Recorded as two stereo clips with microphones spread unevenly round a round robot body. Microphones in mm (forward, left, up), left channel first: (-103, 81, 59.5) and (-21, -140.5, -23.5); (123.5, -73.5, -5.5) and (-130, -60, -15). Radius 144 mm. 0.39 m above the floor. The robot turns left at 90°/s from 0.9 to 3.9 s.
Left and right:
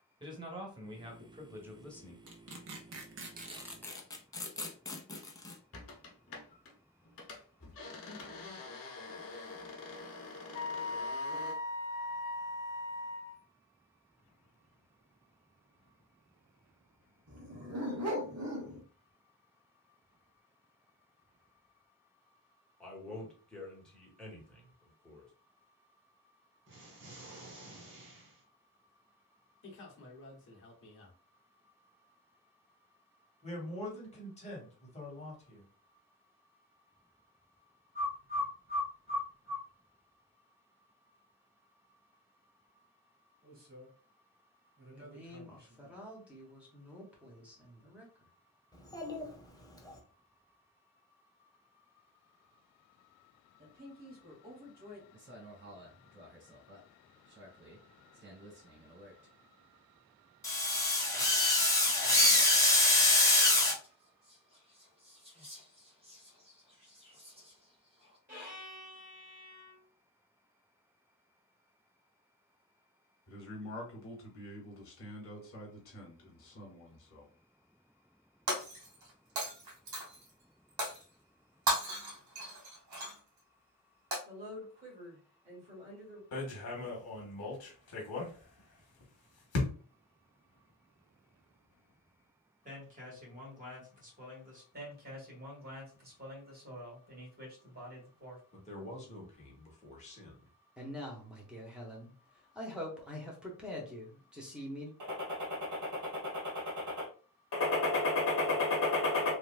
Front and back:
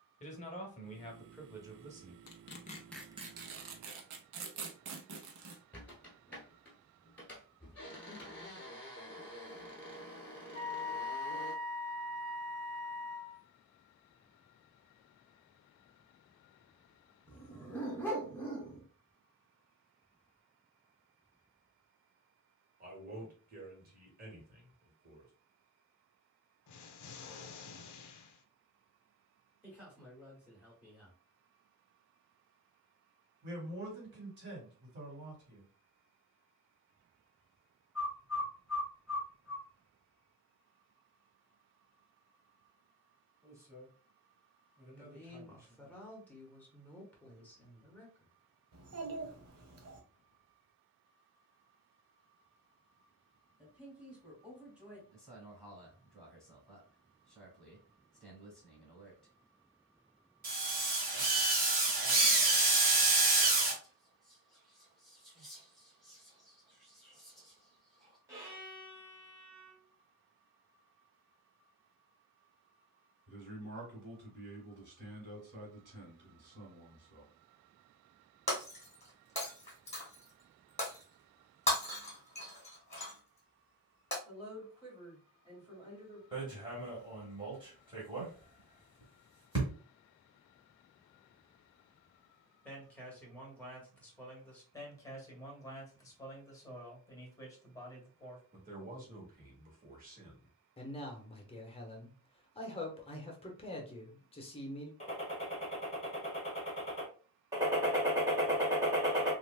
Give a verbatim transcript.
It is not often we have the privilege of listening. I won't guarantee anything, of course. Take off my rugs and help me out. We are more than content with our lot here. Oh, sir. The name of Feraldi was no place in the record. I do. The Pinkies were overjoyed. I saw Norhala draw herself up, sharply, stand listening and alert. It is remarkable to be able to stand outside the tent and sun oneself. The load quivered, and from under the ledge hammer on mulch. Take one. Then casting one glance at the swelling of the then casting one glance at the swelling of the soil beneath which the body of the poor. But there was no pain before sin. And now, my dear Helen, I hope I have prepared you to see me.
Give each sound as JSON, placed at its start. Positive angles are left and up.
{"t": 0.2, "sound": "a man speaking", "azimuth_deg": -50, "distance_m": 0.9}
{"t": 2.3, "sound": "tearing paper", "azimuth_deg": -30, "distance_m": 0.8}
{"t": 5.7, "sound": "a squeak", "azimuth_deg": 80, "distance_m": 0.8}
{"t": 10.5, "sound": "a flute", "azimuth_deg": 60, "distance_m": 0.9}
{"t": 17.3, "sound": "a dog barking", "azimuth_deg": -85, "distance_m": 1.4}
{"t": 22.8, "sound": "a man speaking", "azimuth_deg": -145, "distance_m": 1.5}
{"t": 26.7, "sound": "an explosion", "azimuth_deg": -15, "distance_m": 0.5}
{"t": 29.6, "sound": "a man speaking", "azimuth_deg": 100, "distance_m": 1.2}
{"t": 33.4, "sound": "a man speaking", "azimuth_deg": -175, "distance_m": 1.8}
{"t": 38.0, "sound": "a bird", "azimuth_deg": -90, "distance_m": 2.0}
{"t": 43.4, "sound": "a man speaking", "azimuth_deg": -105, "distance_m": 2.0}
{"t": 45.0, "sound": "a woman speaking", "azimuth_deg": -85, "distance_m": 1.1}
{"t": 48.7, "sound": "a child speaking", "azimuth_deg": -165, "distance_m": 1.3}
{"t": 53.6, "sound": "a woman speaking", "azimuth_deg": -105, "distance_m": 2.5}
{"t": 55.1, "sound": "a man speaking", "azimuth_deg": -90, "distance_m": 2.0}
{"t": 60.4, "sound": "a drill", "azimuth_deg": -155, "distance_m": 1.5}
{"t": 63.8, "sound": "whispering", "azimuth_deg": -95, "distance_m": 1.7}
{"t": 68.3, "sound": "a violin", "azimuth_deg": -110, "distance_m": 2.0}
{"t": 73.3, "sound": "a man speaking", "azimuth_deg": 145, "distance_m": 1.8}
{"t": 78.5, "sound": "breaking glass", "azimuth_deg": -70, "distance_m": 1.9}
{"t": 84.3, "sound": "a woman speaking", "azimuth_deg": -110, "distance_m": 2.0}
{"t": 86.3, "sound": "hammering", "azimuth_deg": 115, "distance_m": 1.3}
{"t": 92.7, "sound": "a man speaking", "azimuth_deg": -90, "distance_m": 2.0}
{"t": 94.7, "sound": "a man speaking", "azimuth_deg": -80, "distance_m": 1.8}
{"t": 98.5, "sound": "a man speaking", "azimuth_deg": 180, "distance_m": 1.4}
{"t": 100.8, "sound": "a man speaking", "azimuth_deg": -45, "distance_m": 0.8}
{"t": 105.0, "sound": "a gunshot", "azimuth_deg": -65, "distance_m": 1.9}
{"t": 107.5, "sound": "a gunshot", "azimuth_deg": 110, "distance_m": 1.3}